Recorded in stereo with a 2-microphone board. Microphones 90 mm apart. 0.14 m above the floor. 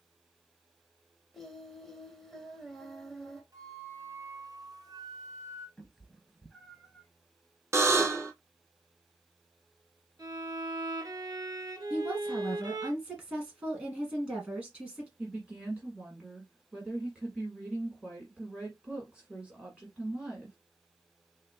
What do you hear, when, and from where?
1.3 s singing: centre (ahead or behind), 0.8 m
3.5 s a flute: 40° right (ahead or behind), 1.1 m
5.8 s a cat meowing: centre (ahead or behind), 1.0 m
7.7 s a buzzer: 30° right (ahead or behind), 0.7 m
10.2 s a violin: 45° right (ahead or behind), 1.1 m
11.9 s a woman speaking: 15° right (ahead or behind), 2.5 m
15.2 s a woman speaking: 15° right (ahead or behind), 1.6 m